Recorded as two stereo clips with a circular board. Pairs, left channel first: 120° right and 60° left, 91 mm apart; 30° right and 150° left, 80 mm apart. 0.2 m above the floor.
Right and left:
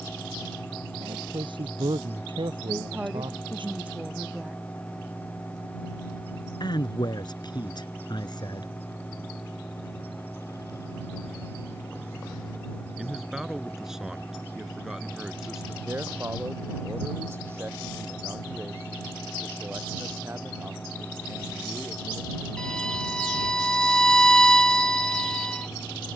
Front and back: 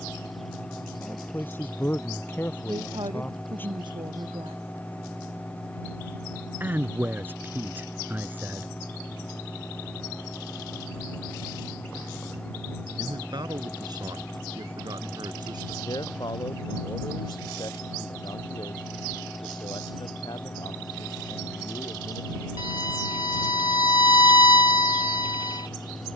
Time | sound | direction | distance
1.0 | a man speaking | 35° left | ?
2.7 | a woman speaking | 135° left | ?
6.6 | a man speaking | 150° right | ?
13.0 | a man speaking | 145° left | ?
15.8 | a man speaking | 5° right | ?
22.6 | a violin | 40° right | ?